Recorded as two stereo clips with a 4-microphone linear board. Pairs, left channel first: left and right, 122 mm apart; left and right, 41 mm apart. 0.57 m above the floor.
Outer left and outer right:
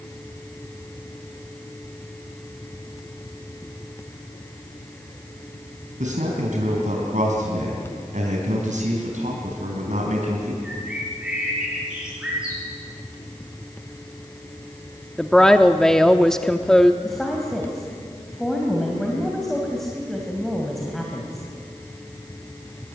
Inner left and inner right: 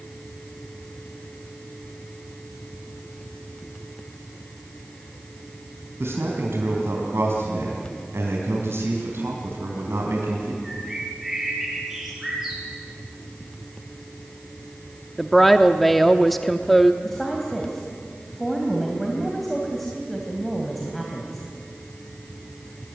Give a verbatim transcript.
The snapping turtle felt cross today, and had come to see if the talk with her would not make him feel. The bridal veil was composed. Besides this, foreign women were never so conspicuous in Rome as in Athens.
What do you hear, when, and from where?
6.0 s a man speaking: 75° right (ahead or behind), 4 m
10.6 s a bird: 5° right (ahead or behind), 8.5 m
15.2 s a woman speaking: 5° left (ahead or behind), 0.8 m
17.0 s a woman speaking: centre (ahead or behind), 3 m